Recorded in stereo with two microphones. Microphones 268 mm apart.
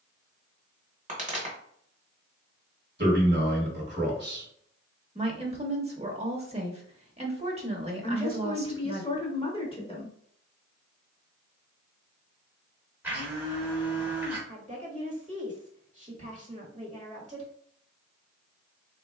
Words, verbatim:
thirty-nine across. My implements were all safe, and fortunately I'm I had just going to lost be a my... sort of mother to them. I beg of you to cease, she passionately interrupted.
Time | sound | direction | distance
1.1 | a pop | 30° right (ahead or behind) | 1.7 m
3.0 | a man speaking | 40° right (ahead or behind) | 1.9 m
5.2 | a woman speaking | 25° right (ahead or behind) | 0.9 m
8.0 | a woman speaking | 20° left (ahead or behind) | 0.8 m
13.0 | a blender | 5° right (ahead or behind) | 1.5 m
14.5 | a woman speaking | 30° right (ahead or behind) | 1.4 m